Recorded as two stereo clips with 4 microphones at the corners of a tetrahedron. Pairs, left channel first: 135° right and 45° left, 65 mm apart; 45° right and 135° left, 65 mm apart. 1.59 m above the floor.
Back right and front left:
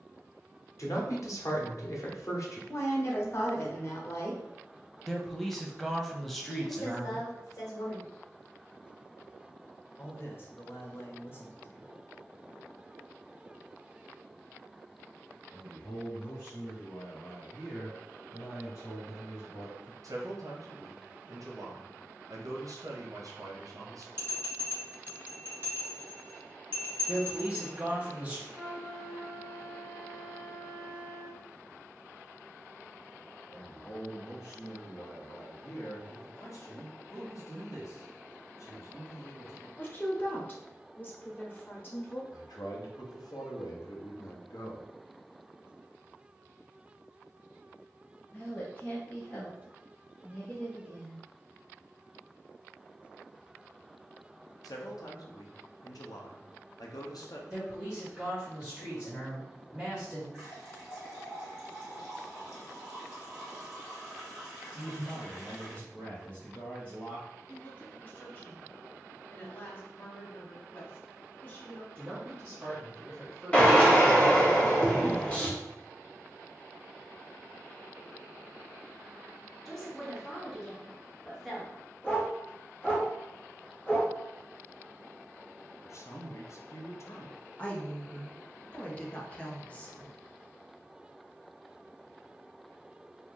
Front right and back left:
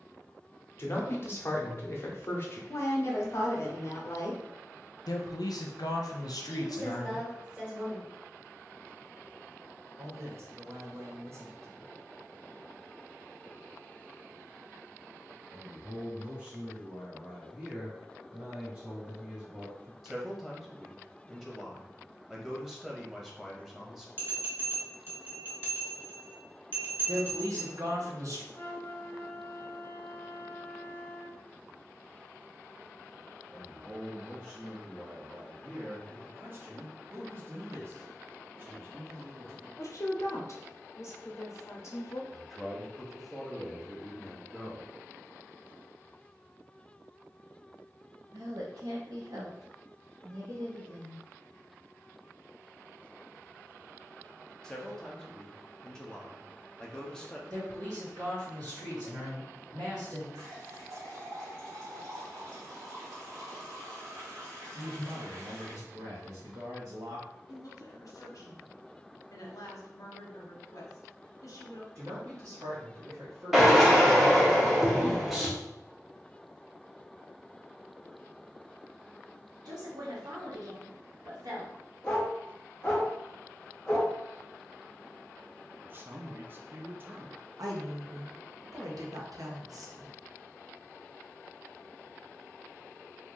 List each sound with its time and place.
0.8 s a man speaking: 100° right, 1.0 m
2.7 s a woman speaking: 90° right, 0.9 m
5.1 s a man speaking: 50° right, 0.7 m
6.5 s a woman speaking: 155° right, 1.6 m
10.0 s a man speaking: 175° left, 0.8 m
15.5 s a man speaking: 145° right, 1.6 m
20.0 s a man speaking: 50° left, 0.9 m
24.2 s a bell: 85° left, 0.9 m
27.1 s a man speaking: 110° left, 1.0 m
28.5 s a flute: 30° right, 1.0 m
33.5 s a man speaking: 155° right, 1.2 m
36.1 s a man speaking: 170° right, 1.3 m
39.8 s a woman speaking: 85° right, 0.8 m
42.3 s a man speaking: 135° right, 0.8 m
48.3 s a woman speaking: 155° left, 0.7 m
54.6 s a man speaking: 125° right, 0.7 m
57.5 s a man speaking: 135° left, 1.8 m
60.3 s a running tap: 125° left, 1.7 m
64.8 s a man speaking: 155° left, 1.1 m
67.5 s a woman speaking: 75° right, 1.1 m
72.0 s a man speaking: 115° left, 1.1 m
73.5 s a drill: 145° right, 0.8 m
79.7 s a woman speaking: 140° left, 1.4 m
82.0 s a dog barking: 95° right, 1.0 m
85.8 s a man speaking: 170° right, 0.6 m
87.6 s a woman speaking: 155° left, 0.9 m